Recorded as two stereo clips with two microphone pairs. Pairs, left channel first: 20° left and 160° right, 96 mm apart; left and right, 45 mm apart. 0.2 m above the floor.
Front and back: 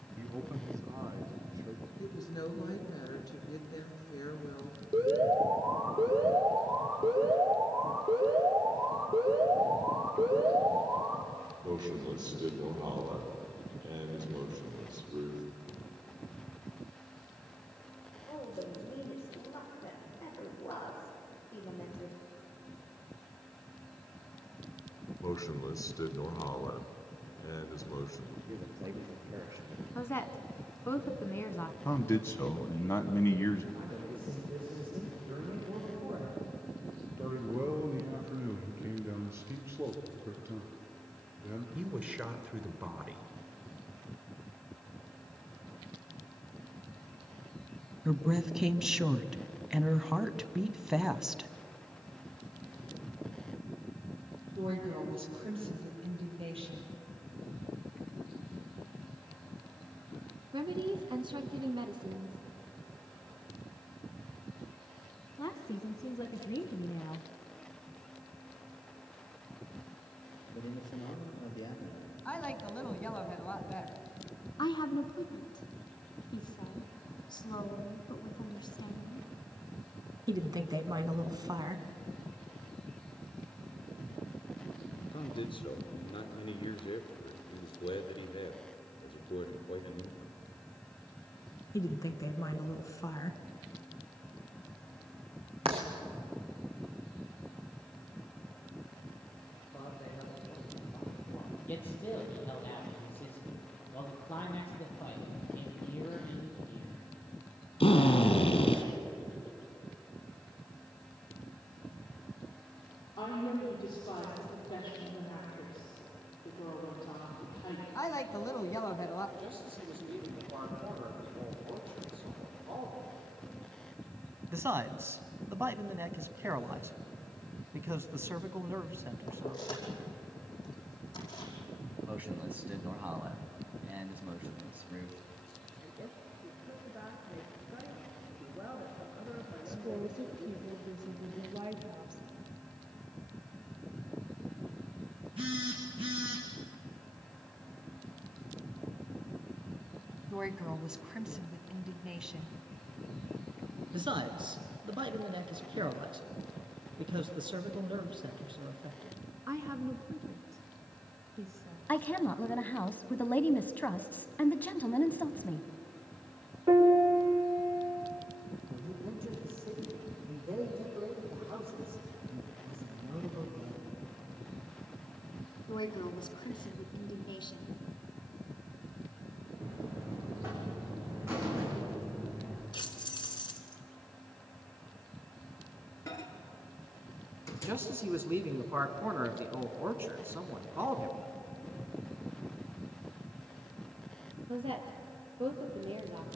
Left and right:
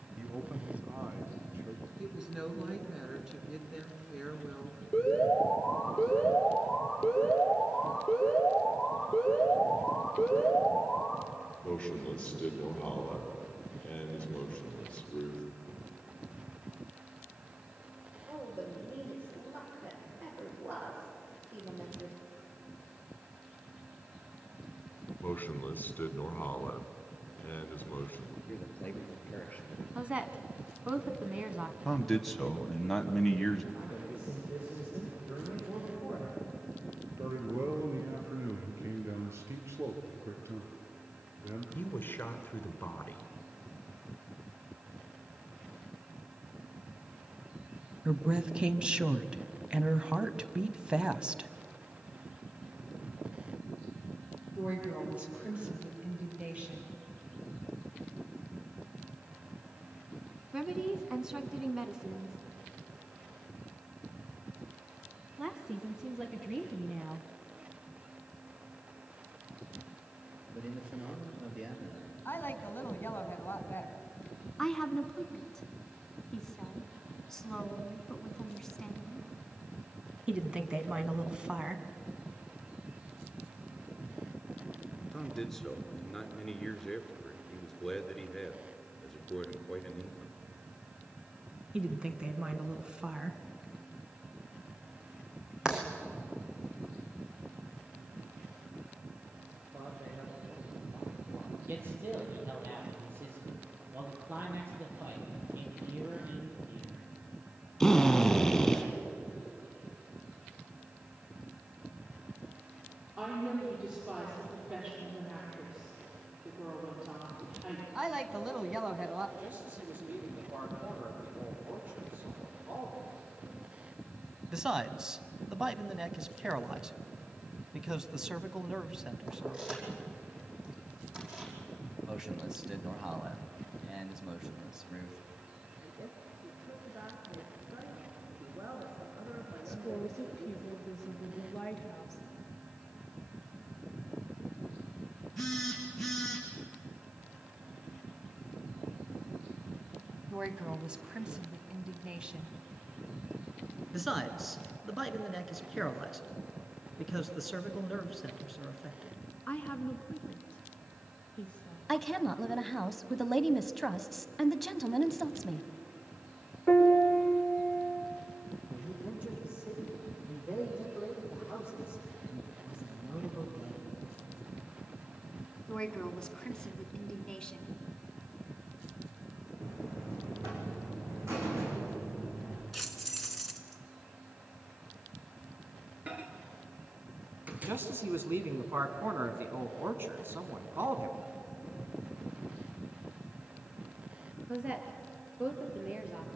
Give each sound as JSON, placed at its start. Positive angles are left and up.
{"t": 0.2, "sound": "a man speaking", "azimuth_deg": -175, "distance_m": 1.2}
{"t": 2.0, "sound": "a woman speaking", "azimuth_deg": -15, "distance_m": 2.5}
{"t": 4.9, "sound": "an alarm", "azimuth_deg": 165, "distance_m": 6.0}
{"t": 11.6, "sound": "a man speaking", "azimuth_deg": 160, "distance_m": 5.0}
{"t": 18.3, "sound": "a woman speaking", "azimuth_deg": -45, "distance_m": 8.0}
{"t": 25.2, "sound": "a man speaking", "azimuth_deg": 60, "distance_m": 1.6}
{"t": 28.5, "sound": "a man speaking", "azimuth_deg": 150, "distance_m": 5.5}
{"t": 29.9, "sound": "a woman speaking", "azimuth_deg": -35, "distance_m": 1.8}
{"t": 31.9, "sound": "a man speaking", "azimuth_deg": 10, "distance_m": 1.2}
{"t": 33.7, "sound": "a man speaking", "azimuth_deg": -135, "distance_m": 9.0}
{"t": 37.2, "sound": "a man speaking", "azimuth_deg": -95, "distance_m": 4.0}
{"t": 41.8, "sound": "a man speaking", "azimuth_deg": 130, "distance_m": 2.5}
{"t": 48.0, "sound": "a woman speaking", "azimuth_deg": -85, "distance_m": 1.0}
{"t": 54.5, "sound": "a woman speaking", "azimuth_deg": -150, "distance_m": 6.5}
{"t": 60.5, "sound": "a woman speaking", "azimuth_deg": -160, "distance_m": 2.0}
{"t": 65.4, "sound": "a woman speaking", "azimuth_deg": -10, "distance_m": 1.4}
{"t": 70.5, "sound": "a man speaking", "azimuth_deg": -20, "distance_m": 4.0}
{"t": 72.2, "sound": "a woman speaking", "azimuth_deg": 95, "distance_m": 2.0}
{"t": 74.6, "sound": "a woman speaking", "azimuth_deg": 15, "distance_m": 1.9}
{"t": 80.3, "sound": "a woman speaking", "azimuth_deg": -145, "distance_m": 1.7}
{"t": 85.1, "sound": "a man speaking", "azimuth_deg": 10, "distance_m": 2.5}
{"t": 91.7, "sound": "a woman speaking", "azimuth_deg": -25, "distance_m": 2.0}
{"t": 95.7, "sound": "writing", "azimuth_deg": -160, "distance_m": 3.5}
{"t": 99.7, "sound": "a man speaking", "azimuth_deg": -55, "distance_m": 8.0}
{"t": 101.7, "sound": "a man speaking", "azimuth_deg": -45, "distance_m": 6.5}
{"t": 107.8, "sound": "a drill", "azimuth_deg": 10, "distance_m": 3.0}
{"t": 113.2, "sound": "a woman speaking", "azimuth_deg": -20, "distance_m": 7.0}
{"t": 118.0, "sound": "a woman speaking", "azimuth_deg": -20, "distance_m": 1.8}
{"t": 119.4, "sound": "a man speaking", "azimuth_deg": -135, "distance_m": 7.5}
{"t": 124.5, "sound": "a man speaking", "azimuth_deg": -145, "distance_m": 1.1}
{"t": 129.3, "sound": "keys jangling", "azimuth_deg": -20, "distance_m": 5.5}
{"t": 132.1, "sound": "a man speaking", "azimuth_deg": -135, "distance_m": 1.6}
{"t": 135.8, "sound": "a woman speaking", "azimuth_deg": -90, "distance_m": 2.5}
{"t": 139.7, "sound": "a woman speaking", "azimuth_deg": 170, "distance_m": 3.5}
{"t": 145.4, "sound": "a phone buzzing", "azimuth_deg": 180, "distance_m": 5.5}
{"t": 150.3, "sound": "a woman speaking", "azimuth_deg": -90, "distance_m": 1.2}
{"t": 153.9, "sound": "a man speaking", "azimuth_deg": -175, "distance_m": 2.0}
{"t": 159.5, "sound": "a woman speaking", "azimuth_deg": 150, "distance_m": 2.0}
{"t": 161.9, "sound": "a woman speaking", "azimuth_deg": 10, "distance_m": 1.0}
{"t": 166.7, "sound": "a piano", "azimuth_deg": 165, "distance_m": 6.5}
{"t": 168.7, "sound": "a man speaking", "azimuth_deg": -145, "distance_m": 10.0}
{"t": 175.7, "sound": "a woman speaking", "azimuth_deg": 25, "distance_m": 1.8}
{"t": 179.6, "sound": "a buzzer", "azimuth_deg": -95, "distance_m": 7.5}
{"t": 182.7, "sound": "keys jangling", "azimuth_deg": 5, "distance_m": 1.9}
{"t": 186.1, "sound": "a microwave", "azimuth_deg": -30, "distance_m": 2.5}
{"t": 187.7, "sound": "a man speaking", "azimuth_deg": -95, "distance_m": 2.0}
{"t": 194.5, "sound": "a woman speaking", "azimuth_deg": -150, "distance_m": 3.5}